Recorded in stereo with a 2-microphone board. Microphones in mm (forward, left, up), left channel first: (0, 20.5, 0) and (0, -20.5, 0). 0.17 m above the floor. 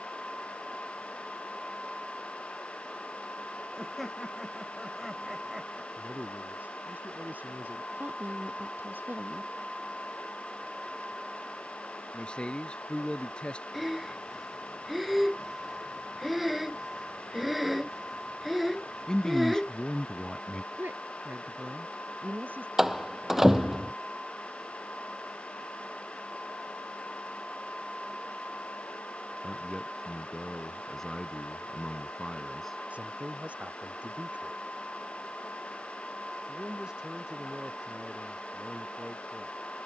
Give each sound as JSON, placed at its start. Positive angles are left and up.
{"t": 3.8, "sound": "laughter", "side_deg": 5}
{"t": 6.0, "sound": "a man speaking", "side_deg": -45}
{"t": 7.9, "sound": "a woman speaking", "side_deg": -50}
{"t": 12.1, "sound": "a man speaking", "side_deg": 25}
{"t": 13.7, "sound": "breathing", "side_deg": -5}
{"t": 19.1, "sound": "a man speaking", "side_deg": 20}
{"t": 20.7, "sound": "a woman speaking", "side_deg": -60}
{"t": 22.8, "sound": "a door slam", "side_deg": -10}
{"t": 29.4, "sound": "a man speaking", "side_deg": 10}
{"t": 32.9, "sound": "a woman speaking", "side_deg": -35}
{"t": 36.5, "sound": "a man speaking", "side_deg": -20}